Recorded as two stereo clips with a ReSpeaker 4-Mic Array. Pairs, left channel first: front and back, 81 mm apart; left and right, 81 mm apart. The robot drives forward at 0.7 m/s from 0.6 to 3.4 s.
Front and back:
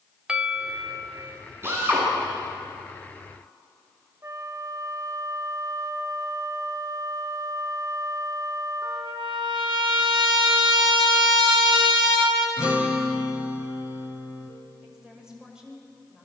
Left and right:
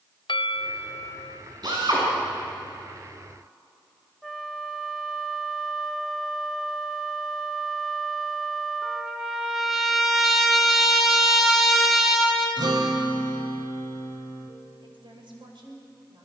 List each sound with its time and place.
0.3 s a bell: 100° left, 0.9 m; by 1.5 s 135° left, 1.2 m
1.6 s a drill: 120° right, 7 m; by 2.0 s 125° right, 7 m
4.2 s a flute: straight behind, 0.7 m
8.8 s a trumpet: 175° right, 3 m
12.6 s a guitar: 105° right, 3 m
14.8 s a woman speaking: 100° right, 5.5 m